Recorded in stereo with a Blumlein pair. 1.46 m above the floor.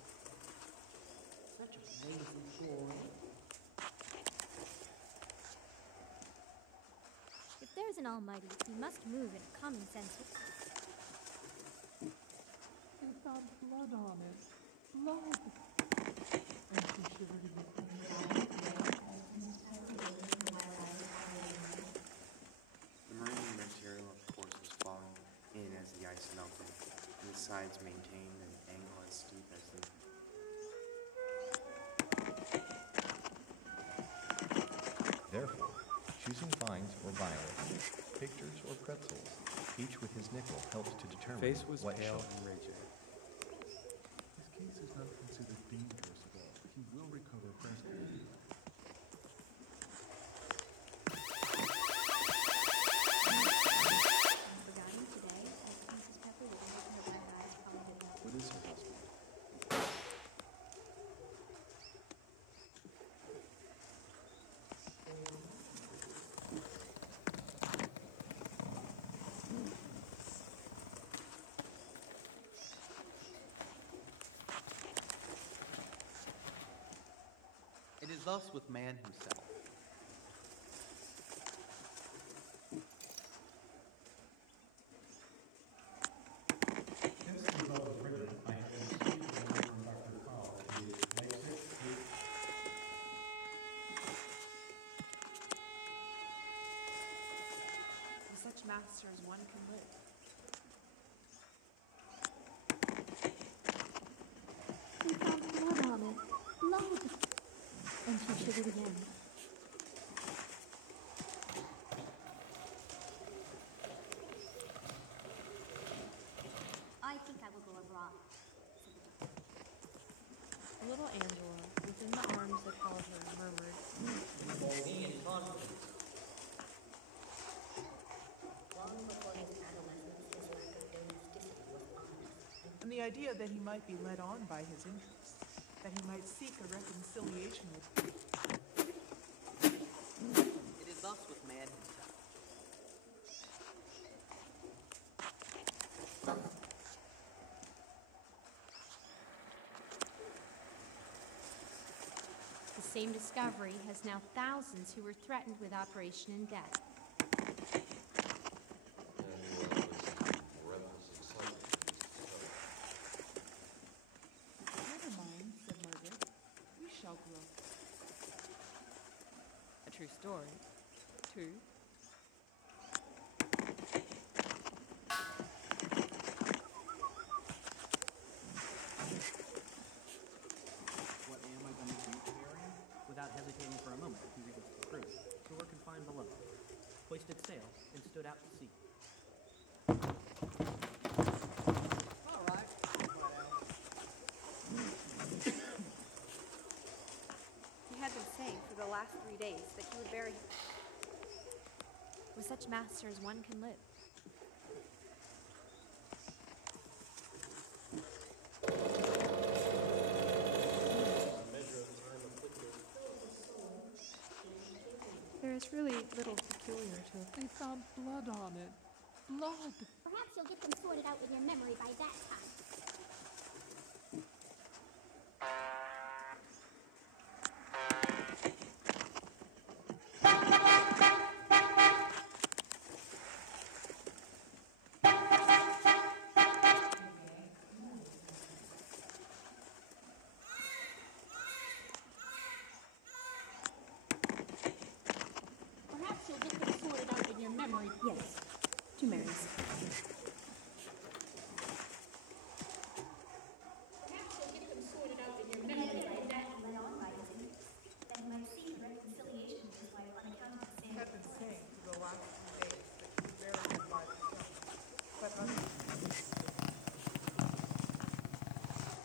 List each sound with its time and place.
1.5 s a woman speaking: 70° right, 2 m
7.6 s a woman speaking: 30° right, 0.5 m
10.3 s a piano: 70° right, 7.5 m
13.0 s a woman speaking: 60° right, 0.7 m
17.8 s a woman speaking: 70° right, 9.5 m
23.1 s a man speaking: 40° right, 2.5 m
30.0 s a flute: 65° right, 7 m
35.3 s a man speaking: 10° right, 2.0 m
41.3 s a man speaking: 50° left, 0.9 m
44.4 s a man speaking: 55° right, 1.4 m
47.5 s throat clearing: 65° right, 7 m
51.1 s an alarm: 45° left, 1.7 m
54.5 s a woman speaking: 70° right, 1.7 m
58.2 s a man speaking: 50° right, 2.5 m
59.7 s a gunshot: straight ahead, 0.9 m
65.0 s a man speaking: 70° right, 8 m
66.4 s a zipper: 70° left, 1.9 m
71.1 s crumpling: 70° left, 1.2 m
78.0 s a man speaking: 45° right, 1.3 m
82.9 s a clink: 65° right, 4 m
87.3 s a man speaking: 55° right, 5.5 m
92.0 s a violin: 70° right, 3.5 m
98.3 s a woman speaking: 65° right, 1.0 m
105.0 s a woman speaking: 50° right, 0.9 m
111.5 s crumpling: 65° right, 6.5 m
117.0 s a woman speaking: 35° right, 3 m
119.2 s a whoosh: 50° left, 1.2 m
120.8 s a woman speaking: 55° left, 0.5 m
124.4 s a man speaking: 70° right, 5 m
128.7 s a woman speaking: 55° right, 4.5 m
132.8 s a woman speaking: 30° right, 1.3 m
138.0 s a whoosh: 50° left, 0.9 m
140.8 s a man speaking: 15° right, 1.9 m
146.2 s writing: 50° right, 1.4 m
149.0 s boiling: 65° right, 9 m
152.8 s a woman speaking: 45° right, 0.7 m
159.2 s a man speaking: 65° right, 5.5 m
164.9 s a woman speaking: 30° right, 1.9 m
169.9 s a woman speaking: 35° left, 0.5 m
175.1 s a snare drum: 10° left, 1.7 m
181.3 s a woman speaking: 45° right, 2 m
183.1 s a man speaking: 20° right, 1.6 m
189.9 s a rattle: 5° left, 0.7 m
192.2 s a man speaking: 70° right, 1.3 m
195.4 s a cough: 5° left, 1.4 m
197.9 s a woman speaking: 15° left, 1.6 m
200.5 s crushing: 60° right, 7 m
202.4 s a woman speaking: 40° right, 0.5 m
208.6 s a drill: 60° right, 4.5 m
211.3 s a man speaking: 50° right, 3.5 m
212.9 s a woman speaking: 55° right, 5.5 m
215.4 s a woman speaking: 30° right, 1.1 m
217.4 s a woman speaking: straight ahead, 0.7 m
220.1 s a woman speaking: 70° right, 0.6 m
225.4 s a buzzer: 35° right, 1.3 m
230.2 s a car horn: 65° right, 2 m
237.0 s a woman speaking: 60° right, 7.5 m
240.4 s a baby crying: 70° right, 10 m
245.9 s a woman speaking: 45° right, 1.6 m
248.0 s a woman speaking: 50° right, 3 m
249.6 s a sliding door: 40° left, 0.7 m
254.0 s a woman speaking: 55° right, 6 m
255.6 s a woman speaking: 70° right, 8 m
260.8 s a woman speaking: 50° left, 2 m
265.6 s a zipper: 50° left, 0.9 m